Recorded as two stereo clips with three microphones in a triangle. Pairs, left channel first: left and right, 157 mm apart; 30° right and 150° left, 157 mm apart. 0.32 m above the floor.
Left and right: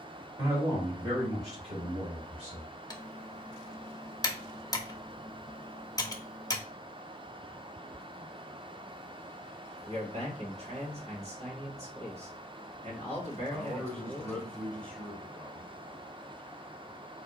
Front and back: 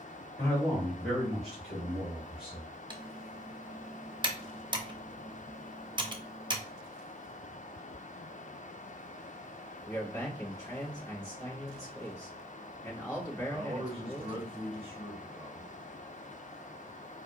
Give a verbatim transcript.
And I long very much to kill them all, he said. We are back in trans-Einsteinian space, and Aldebaran and its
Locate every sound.
0.4 s a man speaking: 55° right, 1.5 m; by 2.7 s 130° right, 2.5 m
2.9 s typing on a keyboard: 130° left, 0.6 m
9.9 s a man speaking: 85° right, 1.5 m
13.5 s a man speaking: 165° left, 1.2 m